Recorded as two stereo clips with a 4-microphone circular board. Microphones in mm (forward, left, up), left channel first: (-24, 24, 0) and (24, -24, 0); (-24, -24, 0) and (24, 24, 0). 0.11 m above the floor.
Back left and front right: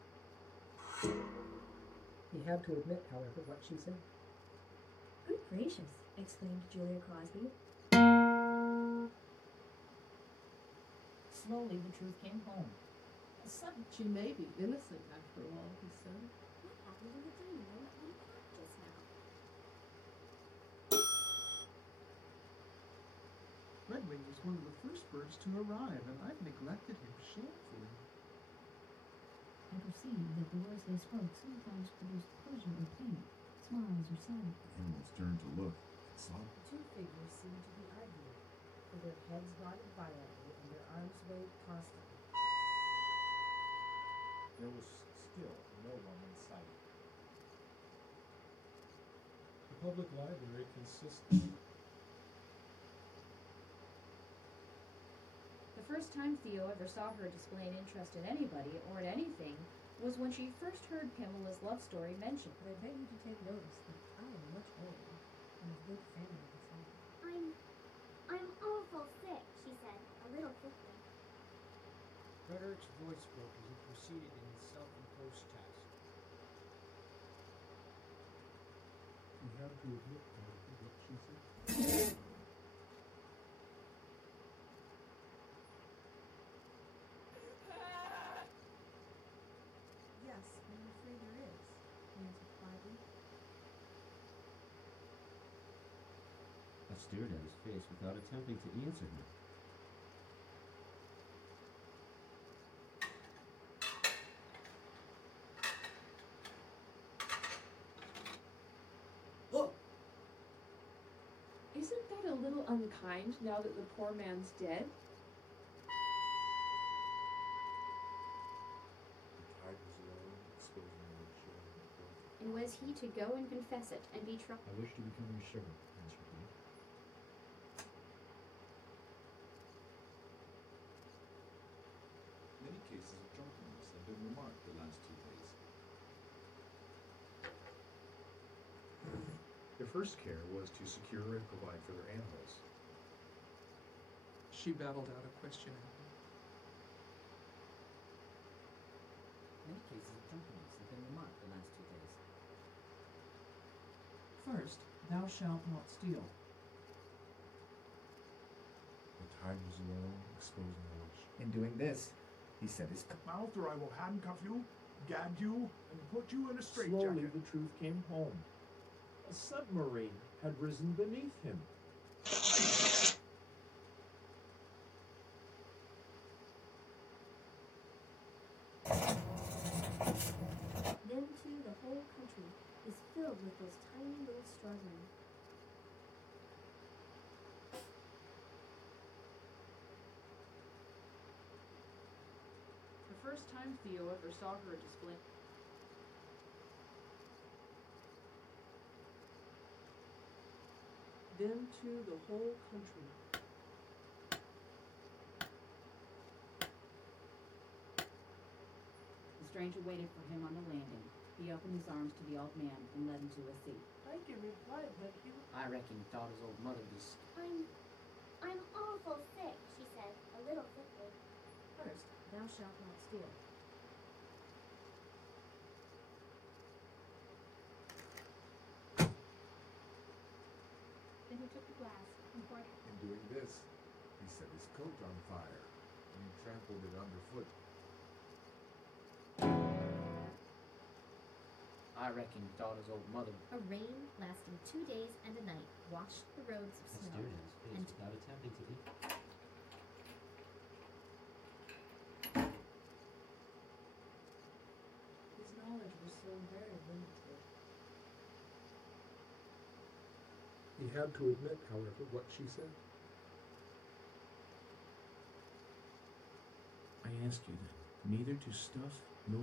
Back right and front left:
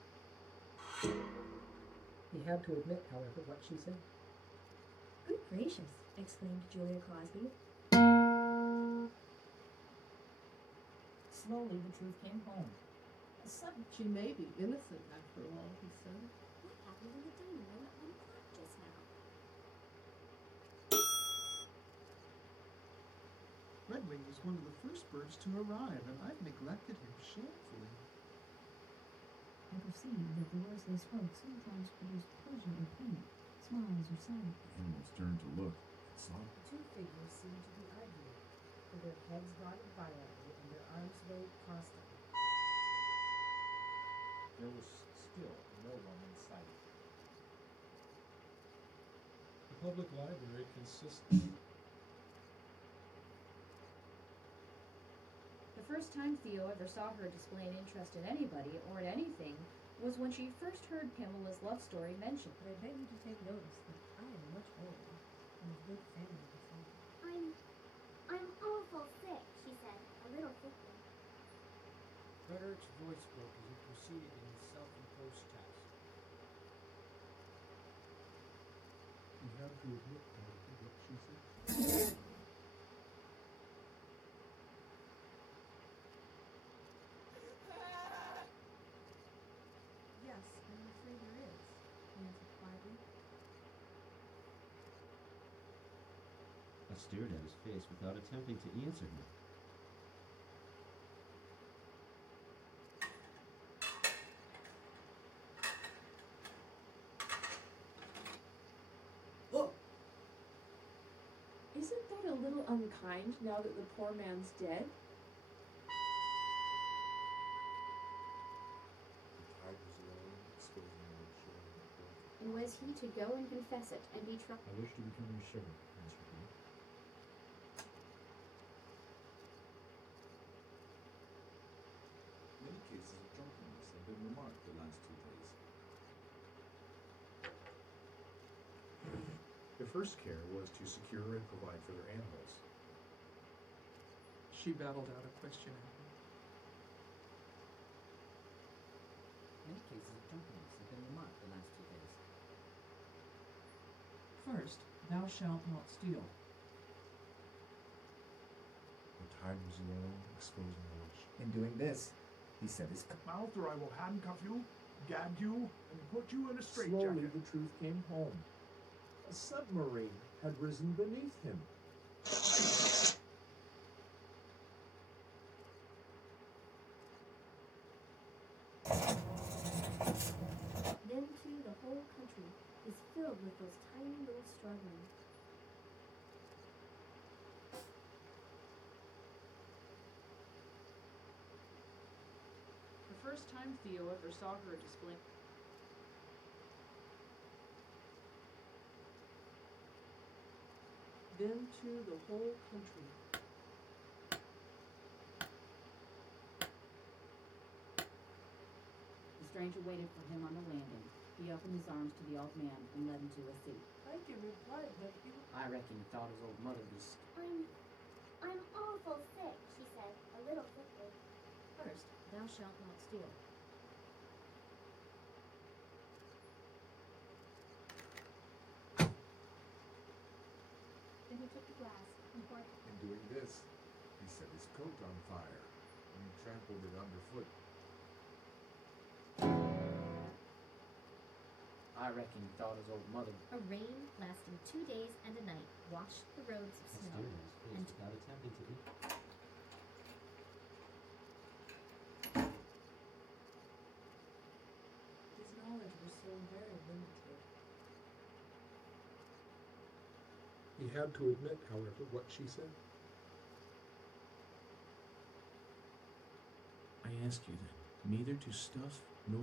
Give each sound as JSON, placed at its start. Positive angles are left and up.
{"t": 0.8, "sound": "dishes clattering", "azimuth_deg": 145, "distance_m": 1.0}
{"t": 2.3, "sound": "a man speaking", "azimuth_deg": 100, "distance_m": 1.5}
{"t": 5.2, "sound": "a woman speaking", "azimuth_deg": 105, "distance_m": 1.6}
{"t": 7.9, "sound": "a guitar", "azimuth_deg": -135, "distance_m": 0.5}
{"t": 11.3, "sound": "a woman speaking", "azimuth_deg": -145, "distance_m": 2.0}
{"t": 13.9, "sound": "a woman speaking", "azimuth_deg": -100, "distance_m": 1.1}
{"t": 16.6, "sound": "a woman speaking", "azimuth_deg": 135, "distance_m": 1.2}
{"t": 20.9, "sound": "a bell", "azimuth_deg": -45, "distance_m": 0.7}
{"t": 23.9, "sound": "a man speaking", "azimuth_deg": -40, "distance_m": 1.1}
{"t": 29.7, "sound": "a woman speaking", "azimuth_deg": 20, "distance_m": 2.5}
{"t": 34.6, "sound": "a man speaking", "azimuth_deg": -5, "distance_m": 2.0}
{"t": 36.6, "sound": "a woman speaking", "azimuth_deg": 0, "distance_m": 1.9}
{"t": 42.3, "sound": "a trumpet", "azimuth_deg": -95, "distance_m": 0.6}
{"t": 44.6, "sound": "a man speaking", "azimuth_deg": -15, "distance_m": 2.0}
{"t": 49.7, "sound": "a man speaking", "azimuth_deg": 125, "distance_m": 1.3}
{"t": 51.3, "sound": "a snare drum", "azimuth_deg": 0, "distance_m": 2.5}
{"t": 55.8, "sound": "a woman speaking", "azimuth_deg": 0, "distance_m": 2.5}
{"t": 62.6, "sound": "a woman speaking", "azimuth_deg": 175, "distance_m": 1.7}
{"t": 67.2, "sound": "a woman speaking", "azimuth_deg": -100, "distance_m": 1.5}
{"t": 72.5, "sound": "a man speaking", "azimuth_deg": 70, "distance_m": 1.7}
{"t": 79.4, "sound": "a man speaking", "azimuth_deg": 5, "distance_m": 2.5}
{"t": 81.6, "sound": "a zipper", "azimuth_deg": -150, "distance_m": 1.0}
{"t": 87.3, "sound": "a gasp", "azimuth_deg": 15, "distance_m": 1.0}
{"t": 90.2, "sound": "a woman speaking", "azimuth_deg": -80, "distance_m": 1.5}
{"t": 96.9, "sound": "a man speaking", "azimuth_deg": 115, "distance_m": 1.5}
{"t": 103.0, "sound": "dishes clattering", "azimuth_deg": 70, "distance_m": 1.1}
{"t": 109.5, "sound": "a shout", "azimuth_deg": 75, "distance_m": 1.5}
{"t": 111.7, "sound": "a woman speaking", "azimuth_deg": 30, "distance_m": 1.9}
{"t": 115.9, "sound": "a trumpet", "azimuth_deg": 155, "distance_m": 0.7}
{"t": 119.4, "sound": "a man speaking", "azimuth_deg": -175, "distance_m": 1.7}
{"t": 122.4, "sound": "a woman speaking", "azimuth_deg": -130, "distance_m": 1.6}
{"t": 124.7, "sound": "a man speaking", "azimuth_deg": -160, "distance_m": 2.0}
{"t": 127.8, "sound": "tapping", "azimuth_deg": -175, "distance_m": 1.5}
{"t": 132.6, "sound": "a man speaking", "azimuth_deg": 35, "distance_m": 1.8}
{"t": 137.4, "sound": "a drawer", "azimuth_deg": 150, "distance_m": 0.8}
{"t": 139.8, "sound": "a man speaking", "azimuth_deg": -170, "distance_m": 1.6}
{"t": 144.5, "sound": "a woman speaking", "azimuth_deg": 60, "distance_m": 1.2}
{"t": 149.6, "sound": "a man speaking", "azimuth_deg": -90, "distance_m": 1.4}
{"t": 154.4, "sound": "a woman speaking", "azimuth_deg": 175, "distance_m": 2.0}
{"t": 159.2, "sound": "a man speaking", "azimuth_deg": -70, "distance_m": 1.6}
{"t": 161.4, "sound": "a man speaking", "azimuth_deg": 65, "distance_m": 1.6}
{"t": 163.2, "sound": "a woman speaking", "azimuth_deg": -105, "distance_m": 1.2}
{"t": 166.7, "sound": "a woman speaking", "azimuth_deg": 25, "distance_m": 2.0}
{"t": 172.2, "sound": "tearing paper", "azimuth_deg": -140, "distance_m": 0.7}
{"t": 178.8, "sound": "writing", "azimuth_deg": 15, "distance_m": 2.5}
{"t": 181.0, "sound": "a woman speaking", "azimuth_deg": 75, "distance_m": 1.2}
{"t": 187.7, "sound": "a snare drum", "azimuth_deg": 50, "distance_m": 1.2}
{"t": 193.1, "sound": "a woman speaking", "azimuth_deg": 165, "distance_m": 1.2}
{"t": 201.3, "sound": "a woman speaking", "azimuth_deg": -85, "distance_m": 1.2}
{"t": 203.3, "sound": "a clunk", "azimuth_deg": 80, "distance_m": 0.6}
{"t": 209.4, "sound": "a woman speaking", "azimuth_deg": -150, "distance_m": 1.9}
{"t": 214.1, "sound": "a woman speaking", "azimuth_deg": -170, "distance_m": 2.5}
{"t": 215.5, "sound": "a man speaking", "azimuth_deg": 50, "distance_m": 2.5}
{"t": 217.3, "sound": "a woman speaking", "azimuth_deg": 45, "distance_m": 2.5}
{"t": 221.8, "sound": "a woman speaking", "azimuth_deg": -55, "distance_m": 1.3}
{"t": 227.9, "sound": "a rattle", "azimuth_deg": -65, "distance_m": 0.6}
{"t": 231.3, "sound": "a woman speaking", "azimuth_deg": -120, "distance_m": 2.0}
{"t": 232.8, "sound": "a man speaking", "azimuth_deg": 165, "distance_m": 1.8}
{"t": 239.4, "sound": "a piano", "azimuth_deg": 80, "distance_m": 1.0}
{"t": 241.9, "sound": "a man speaking", "azimuth_deg": 45, "distance_m": 2.0}
{"t": 243.5, "sound": "a woman speaking", "azimuth_deg": -90, "distance_m": 1.5}
{"t": 246.9, "sound": "a man speaking", "azimuth_deg": 40, "distance_m": 2.5}
{"t": 248.9, "sound": "a door slam", "azimuth_deg": 15, "distance_m": 1.2}
{"t": 255.4, "sound": "a woman speaking", "azimuth_deg": -170, "distance_m": 1.8}
{"t": 260.8, "sound": "a man speaking", "azimuth_deg": -35, "distance_m": 1.3}
{"t": 267.0, "sound": "a man speaking", "azimuth_deg": -45, "distance_m": 1.1}